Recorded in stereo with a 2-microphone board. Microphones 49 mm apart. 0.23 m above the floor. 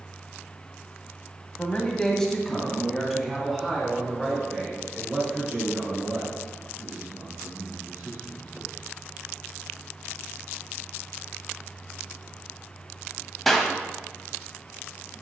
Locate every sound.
1.6 s a man speaking: 20° left (ahead or behind), 1.7 m; by 6.3 s 15° right (ahead or behind), 5.5 m
6.8 s a man speaking: 60° right (ahead or behind), 4 m
13.5 s a clap: centre (ahead or behind), 1.3 m